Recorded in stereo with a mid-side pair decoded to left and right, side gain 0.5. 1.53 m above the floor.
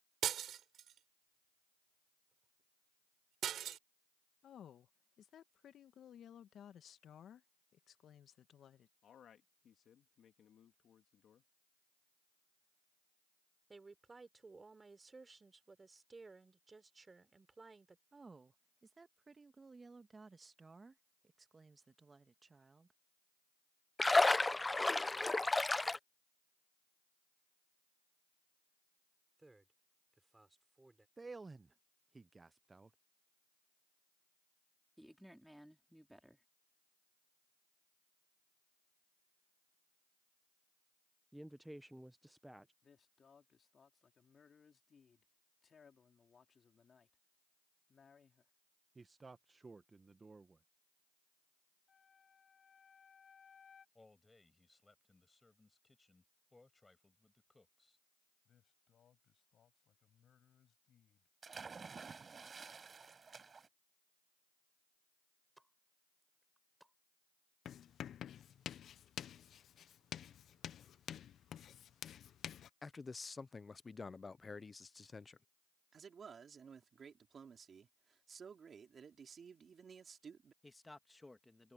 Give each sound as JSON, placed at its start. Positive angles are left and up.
{"t": 0.2, "sound": "breaking glass", "azimuth_deg": -60}
{"t": 4.4, "sound": "a woman speaking", "azimuth_deg": 55}
{"t": 9.0, "sound": "a man speaking", "azimuth_deg": 50}
{"t": 13.7, "sound": "a woman speaking", "azimuth_deg": -25}
{"t": 18.1, "sound": "a woman speaking", "azimuth_deg": -25}
{"t": 24.0, "sound": "a splash", "azimuth_deg": 15}
{"t": 29.4, "sound": "a man speaking", "azimuth_deg": -15}
{"t": 31.2, "sound": "a man speaking", "azimuth_deg": -20}
{"t": 35.0, "sound": "a woman speaking", "azimuth_deg": -5}
{"t": 41.3, "sound": "a woman speaking", "azimuth_deg": -5}
{"t": 42.8, "sound": "a man speaking", "azimuth_deg": 35}
{"t": 49.0, "sound": "a man speaking", "azimuth_deg": -25}
{"t": 51.9, "sound": "a flute", "azimuth_deg": 35}
{"t": 54.0, "sound": "a man speaking", "azimuth_deg": 15}
{"t": 58.5, "sound": "a man speaking", "azimuth_deg": 50}
{"t": 61.4, "sound": "a splash", "azimuth_deg": -30}
{"t": 65.6, "sound": "a pop", "azimuth_deg": -5}
{"t": 67.7, "sound": "writing", "azimuth_deg": 55}
{"t": 72.8, "sound": "a man speaking", "azimuth_deg": 25}
{"t": 75.9, "sound": "a man speaking", "azimuth_deg": -40}
{"t": 80.6, "sound": "a man speaking", "azimuth_deg": 10}